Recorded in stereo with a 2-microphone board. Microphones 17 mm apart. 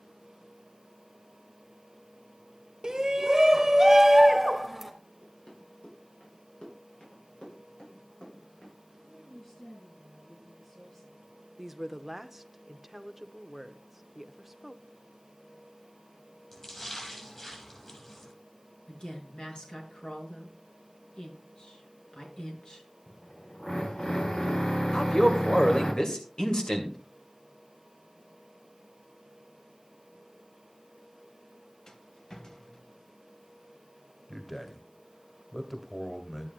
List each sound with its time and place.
2.8 s a shout: 40° right (ahead or behind), 1.4 m; by 4.9 s 10° right (ahead or behind), 2 m
5.2 s running footsteps: 75° left (ahead or behind), 9 m; by 8.8 s 85° left, 9.5 m
9.0 s a woman speaking: 50° left (ahead or behind), 5.5 m
11.6 s a woman speaking: 15° right (ahead or behind), 0.8 m
16.5 s a splash: 25° left (ahead or behind), 6 m
18.9 s a woman speaking: 75° left (ahead or behind), 6 m
23.1 s a drill: 75° left (ahead or behind), 4 m
24.9 s a man speaking: 45° left (ahead or behind), 2.5 m
31.9 s a rattle: 40° left (ahead or behind), 1.5 m
34.3 s a man speaking: 10° right (ahead or behind), 1.7 m